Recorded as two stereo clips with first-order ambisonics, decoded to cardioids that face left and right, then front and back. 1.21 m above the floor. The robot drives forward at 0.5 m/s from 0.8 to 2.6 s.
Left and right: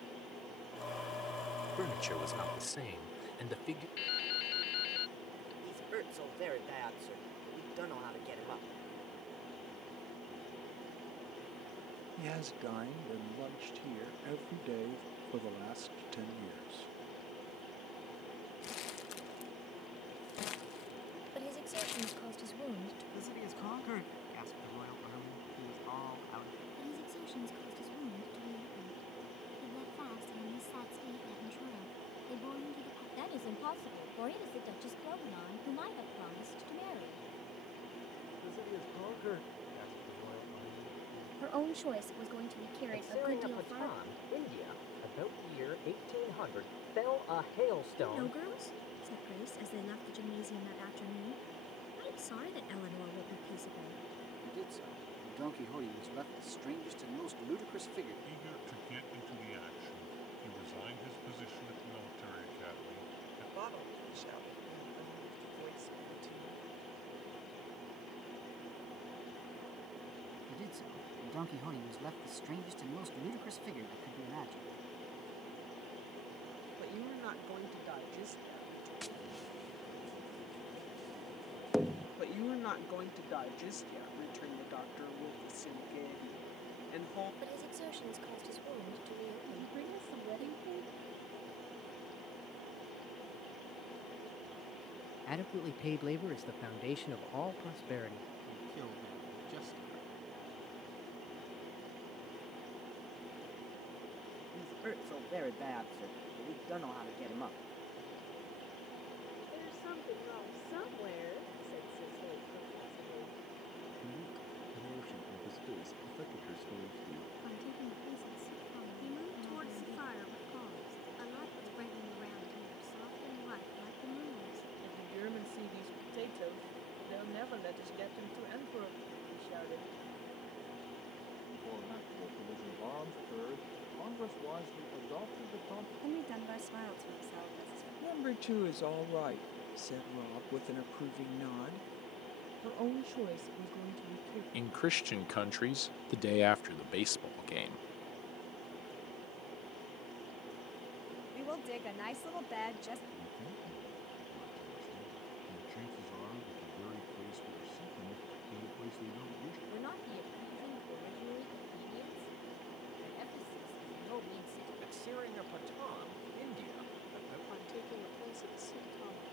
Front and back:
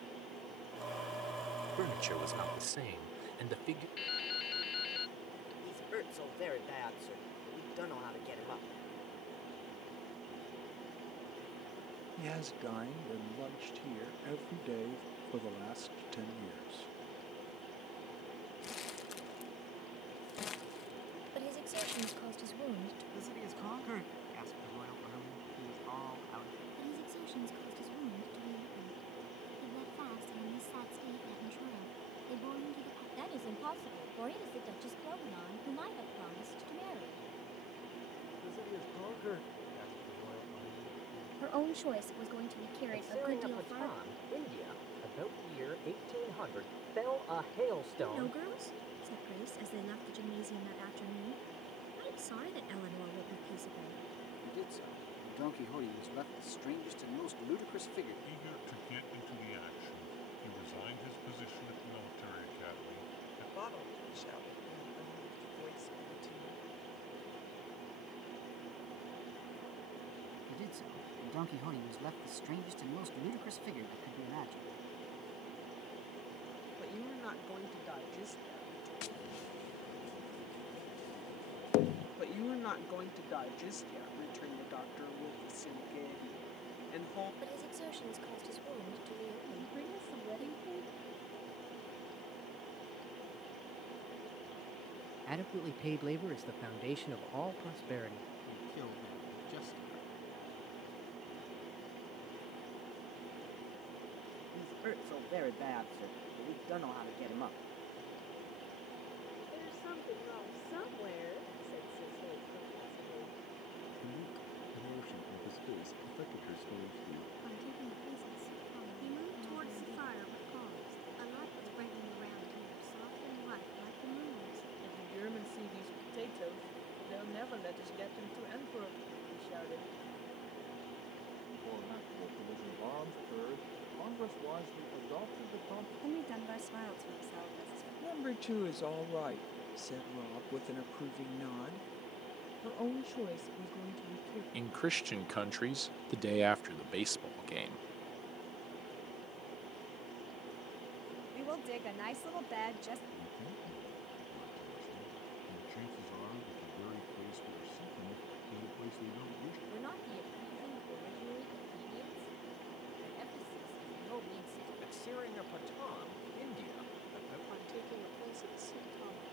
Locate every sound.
1.8 s a man speaking: 170° left
4.0 s dripping: 65° left
5.6 s a man speaking: 50° right
12.2 s a man speaking: 125° right
18.6 s crumpling: 55° left
21.4 s a woman speaking: 175° left
23.1 s a man speaking: 115° left
26.8 s a woman speaking: 165° left
33.2 s a woman speaking: 115° left
38.4 s a man speaking: 60° left
41.4 s a woman speaking: 145° right
42.9 s a man speaking: 110° left
48.0 s a woman speaking: 140° left
54.4 s a man speaking: 20° right
58.2 s a man speaking: 20° right
63.5 s a woman speaking: 60° right
70.5 s a man speaking: 160° right
76.8 s a woman speaking: 90° right
79.0 s tapping: straight ahead
82.2 s a woman speaking: 50° left
87.4 s a woman speaking: 120° right
89.5 s a woman speaking: 105° right
95.3 s a man speaking: 120° left
98.5 s a man speaking: 35° right
104.5 s a man speaking: 170° right
109.5 s a woman speaking: 50° left
114.0 s a man speaking: 5° right
117.4 s a woman speaking: 75° left
119.0 s a woman speaking: 160° left
124.8 s a woman speaking: 105° right
131.5 s a man speaking: 165° left
136.0 s a woman speaking: 130° right
138.0 s a woman speaking: 75° left
142.6 s a woman speaking: 75° right
144.5 s a man speaking: 110° left
151.3 s a woman speaking: 170° left
153.1 s a man speaking: 15° left
159.7 s a man speaking: 110° left
164.8 s a man speaking: 60° right
167.5 s a woman speaking: 145° left